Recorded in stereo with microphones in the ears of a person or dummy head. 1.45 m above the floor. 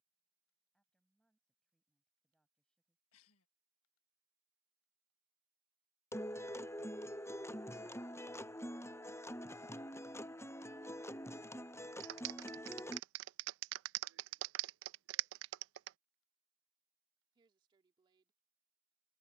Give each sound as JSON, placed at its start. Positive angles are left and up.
{"t": 0.7, "sound": "a woman speaking", "side_deg": 0}
{"t": 3.1, "sound": "a cough", "side_deg": 85}
{"t": 6.1, "sound": "a guitar", "side_deg": 15}
{"t": 12.0, "sound": "a clap", "side_deg": -75}
{"t": 17.4, "sound": "a woman speaking", "side_deg": -30}